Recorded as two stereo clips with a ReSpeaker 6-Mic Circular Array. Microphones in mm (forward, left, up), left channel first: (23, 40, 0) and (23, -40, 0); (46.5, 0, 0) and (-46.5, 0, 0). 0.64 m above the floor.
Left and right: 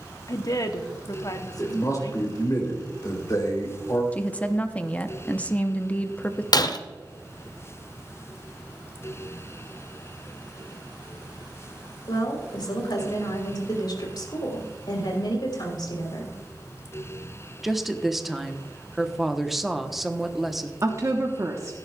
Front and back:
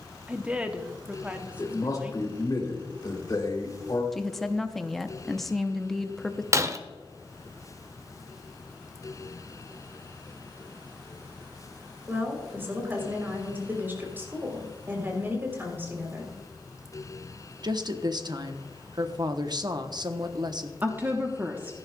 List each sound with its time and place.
0.3 s a woman speaking: 110° left, 0.9 m
1.6 s a man speaking: 50° left, 3 m
4.1 s a woman speaking: 85° left, 0.7 m
6.5 s breaking glass: 125° left, 0.8 m
12.1 s a woman speaking: 115° left, 3.5 m
17.6 s a woman speaking: 175° right, 0.9 m
20.8 s a woman speaking: 120° right, 1.0 m